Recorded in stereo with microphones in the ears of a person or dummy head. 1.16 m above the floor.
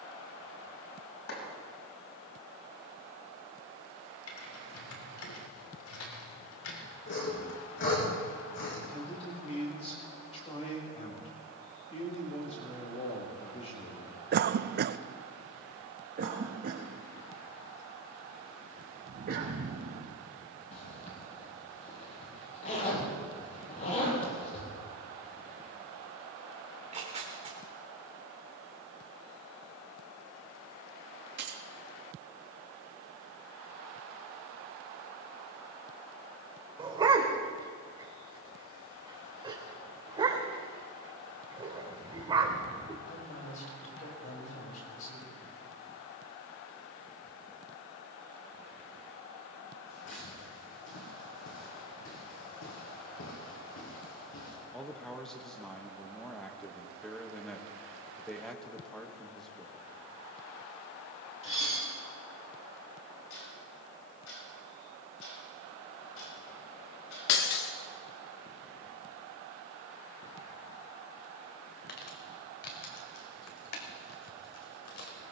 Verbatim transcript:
And what it means, try it out. You only notice my wall visually. All the powers of his mind were more active and clearer than ever, but they acted apart from his will.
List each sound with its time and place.
1.3 s a clap: 85° left, 5 m
4.3 s typing on a keyboard: 90° left, 3 m
7.1 s sawing: 60° left (ahead or behind), 5.5 m
8.9 s a man speaking: 35° left (ahead or behind), 4.5 m
14.3 s a cough: 50° right (ahead or behind), 0.6 m
16.2 s a cough: 50° right (ahead or behind), 1.2 m
20.7 s a zipper: 40° left (ahead or behind), 5.5 m
26.7 s tearing paper: 35° right (ahead or behind), 1.9 m
31.4 s keys jangling: 55° right (ahead or behind), 1.0 m
36.8 s a dog barking: 25° right (ahead or behind), 1.7 m
43.0 s a man speaking: 45° left (ahead or behind), 5.5 m
49.9 s footsteps: 55° left (ahead or behind), 4.5 m; by 54.5 s 60° left (ahead or behind), 5.5 m
54.7 s a man speaking: centre (ahead or behind), 1.4 m
61.4 s dishes clattering: 35° left (ahead or behind), 2.5 m
63.3 s ticking: 85° left, 7.5 m
67.3 s breaking glass: 65° left (ahead or behind), 1.6 m
71.9 s crumpling: 60° left (ahead or behind), 1.9 m